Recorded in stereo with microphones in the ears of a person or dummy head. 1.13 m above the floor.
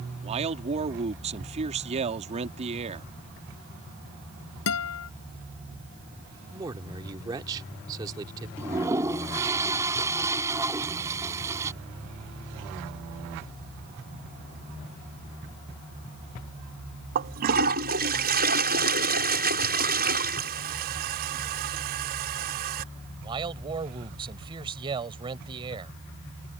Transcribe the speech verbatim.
Wild war whoops and fierce yells rent the air. "Mortimer, you wretch," says Lady Tiffany. Wild war whoops and fierce yells rent the air.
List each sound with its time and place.
0.2 s a man speaking: 35° right (ahead or behind)
4.7 s a guitar: 80° left
6.5 s a man speaking: 20° right (ahead or behind)
8.6 s a toilet flushing: 15° right (ahead or behind)
17.1 s a toilet flushing: 50° right (ahead or behind)
23.2 s a man speaking: 25° right (ahead or behind)